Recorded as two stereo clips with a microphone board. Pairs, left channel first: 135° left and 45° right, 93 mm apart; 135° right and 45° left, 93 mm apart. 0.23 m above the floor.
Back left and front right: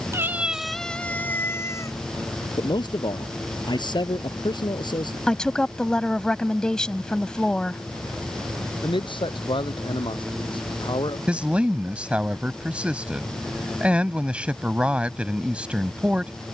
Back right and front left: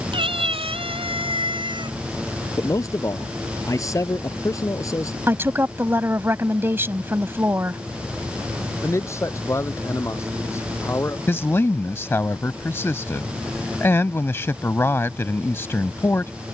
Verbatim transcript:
But most of all, I sever a personal association. I took up the letter of recommendation from the floor. Amid such violent animosities, our... His lameness, however, persisted, and when the ship arrived at an eastern port,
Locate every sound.
0.1 s a cat meowing: 20° left; by 2.0 s 80° left
2.6 s a man speaking: 170° left
5.3 s a woman speaking: 65° left
8.8 s a man speaking: 165° left
11.3 s a man speaking: 105° right